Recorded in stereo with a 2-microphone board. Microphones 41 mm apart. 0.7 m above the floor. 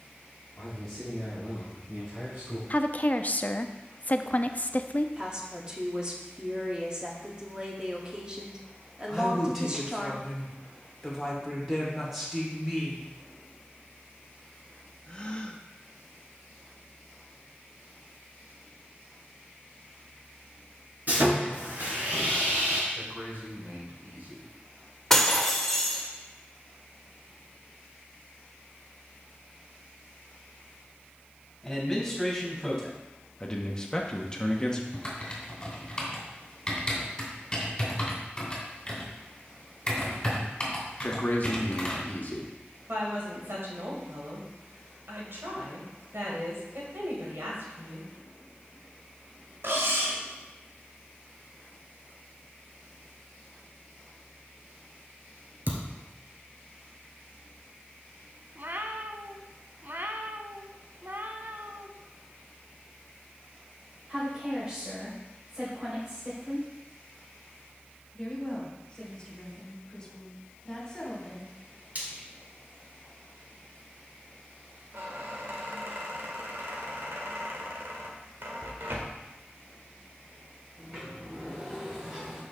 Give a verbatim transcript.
I've been sitting there alone the entire school. Have a care, sir, said Quenix stiffly. Passepartout was furious at the delay they occasioned and longed to discharge. The viper dare not sting me. The grazing made easy. An administration protest. I didn't expect it would turn against me. The grazing made easy. If I wasn't such an old fellow, I'd try. That is, if anybody asked for me. Have a care, sir, said Quenix stiffly. Very well, said Mister Duncan crisply. That's all then.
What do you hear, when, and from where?
0.6 s a man speaking: 10° left (ahead or behind), 4 m; by 2.6 s 35° right (ahead or behind), 2.5 m
2.7 s a woman speaking: 40° left (ahead or behind), 0.5 m
5.2 s a woman speaking: 20° right (ahead or behind), 1.7 m
9.1 s a woman speaking: 5° right (ahead or behind), 2.5 m
15.1 s a gasp: 20° left (ahead or behind), 0.7 m
21.1 s sawing: 45° right (ahead or behind), 4 m
22.9 s a man speaking: 55° right (ahead or behind), 3 m
25.1 s breaking glass: 10° left (ahead or behind), 1.2 m
31.6 s a man speaking: 5° left (ahead or behind), 3.5 m
33.4 s a man speaking: 15° left (ahead or behind), 1.0 m
34.9 s typing on a keyboard: 20° left (ahead or behind), 2.5 m
41.0 s a man speaking: 45° left (ahead or behind), 1.5 m
42.9 s a woman speaking: 75° right (ahead or behind), 2.5 m
49.6 s cutlery clinking: 80° right, 1.5 m
55.7 s a thud: 55° right (ahead or behind), 1.7 m
58.5 s a cat meowing: 55° right (ahead or behind), 0.8 m
64.1 s a woman speaking: 15° right (ahead or behind), 3 m
68.1 s a woman speaking: 20° left (ahead or behind), 2.5 m
72.0 s frying: 40° right (ahead or behind), 1.8 m
74.9 s a squeak: 70° right (ahead or behind), 1.5 m
80.8 s a sliding door: 15° right (ahead or behind), 3.5 m